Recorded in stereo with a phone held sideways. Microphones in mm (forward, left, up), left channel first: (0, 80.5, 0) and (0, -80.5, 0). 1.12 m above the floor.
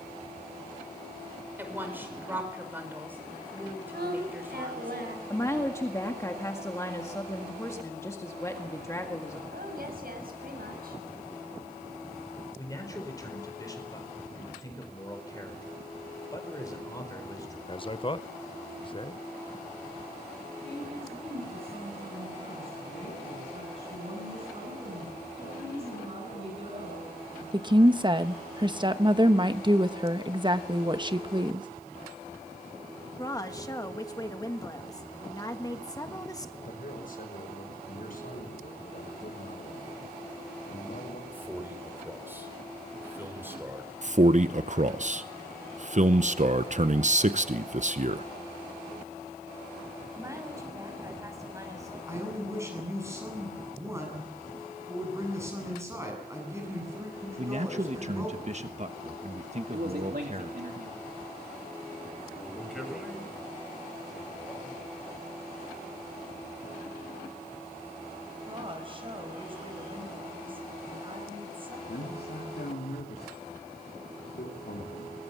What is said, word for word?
At once she dropped her bundles and flew to the Major's arms. A mile or two back, I passed a line of Sutherland horsemen, just as wet and bedraggled as all. Oh, yes, yes, pretty much. We naturally turn to Bishop Butler when we think of moral character. Butler is an author who is... As I thought. Say. The king said her stepmother might do with her exactly what she pleased. Bras show which way the wind blows, and I've made several dis- Forty across. Film star. Forty across. Film star turning sixty this year. I only wish I knew someone who would bring the sun inside. I'd give you three. We naturally turn to Bishop Butler when we think of moral character.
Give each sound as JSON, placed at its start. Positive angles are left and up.
{"t": 1.6, "sound": "a woman speaking", "side_deg": -15, "distance_m": 5.0}
{"t": 3.9, "sound": "a woman speaking", "side_deg": -90, "distance_m": 4.0}
{"t": 5.3, "sound": "a woman speaking", "side_deg": 15, "distance_m": 1.8}
{"t": 9.5, "sound": "a woman speaking", "side_deg": -65, "distance_m": 7.0}
{"t": 12.6, "sound": "a man speaking", "side_deg": 20, "distance_m": 4.5}
{"t": 17.7, "sound": "a man speaking", "side_deg": 30, "distance_m": 0.7}
{"t": 20.6, "sound": "a woman speaking", "side_deg": -40, "distance_m": 10.0}
{"t": 27.5, "sound": "a woman speaking", "side_deg": -30, "distance_m": 1.0}
{"t": 33.2, "sound": "a woman speaking", "side_deg": 20, "distance_m": 1.5}
{"t": 36.6, "sound": "a man speaking", "side_deg": 60, "distance_m": 5.0}
{"t": 41.3, "sound": "a man speaking", "side_deg": -15, "distance_m": 4.0}
{"t": 44.0, "sound": "a man speaking", "side_deg": -50, "distance_m": 0.7}
{"t": 50.1, "sound": "a woman speaking", "side_deg": -20, "distance_m": 6.5}
{"t": 52.1, "sound": "a man speaking", "side_deg": -20, "distance_m": 8.5}
{"t": 57.4, "sound": "a man speaking", "side_deg": -45, "distance_m": 1.2}
{"t": 59.7, "sound": "a man speaking", "side_deg": -70, "distance_m": 2.0}
{"t": 62.3, "sound": "a man speaking", "side_deg": 0, "distance_m": 7.5}
{"t": 68.5, "sound": "a woman speaking", "side_deg": -35, "distance_m": 4.5}
{"t": 71.9, "sound": "a man speaking", "side_deg": 80, "distance_m": 3.0}